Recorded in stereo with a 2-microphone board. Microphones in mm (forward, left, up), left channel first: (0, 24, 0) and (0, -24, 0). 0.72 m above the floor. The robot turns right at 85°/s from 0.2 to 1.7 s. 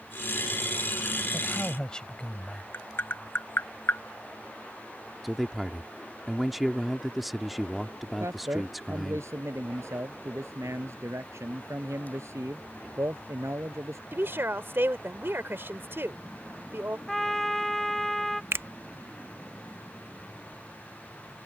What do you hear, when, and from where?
1.3 s a man speaking: 130° left; by 2.6 s 165° left
2.7 s tapping: 50° left (ahead or behind)
5.2 s a man speaking: centre (ahead or behind)
8.2 s a man speaking: 80° right
14.1 s a woman speaking: 55° right (ahead or behind)
17.1 s a trumpet: 5° left (ahead or behind)
18.5 s a finger snap: 60° right (ahead or behind)